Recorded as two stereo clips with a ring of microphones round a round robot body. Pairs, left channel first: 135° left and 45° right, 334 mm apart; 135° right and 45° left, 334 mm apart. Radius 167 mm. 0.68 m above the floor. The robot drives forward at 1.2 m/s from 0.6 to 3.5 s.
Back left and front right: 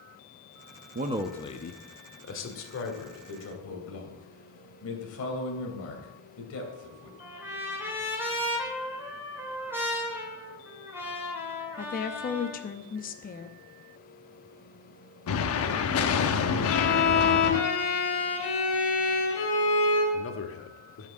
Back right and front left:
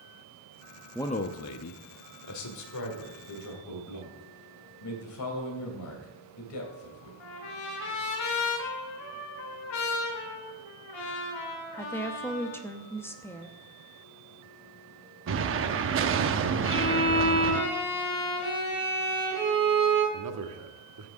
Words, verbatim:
One old lady, a subscriber to the Drupal blog, made the following remark, the depth of which. I therefore returned in despair. Another head.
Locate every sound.
0.9 s a man speaking: 50° right, 0.6 m; by 7.1 s 175° right, 3 m
7.2 s a trumpet: 130° right, 2.5 m
11.8 s a woman speaking: 150° left, 0.8 m
15.3 s an explosion: 95° left, 0.9 m
16.6 s a violin: 175° right, 3 m
20.1 s a man speaking: 85° left, 1.2 m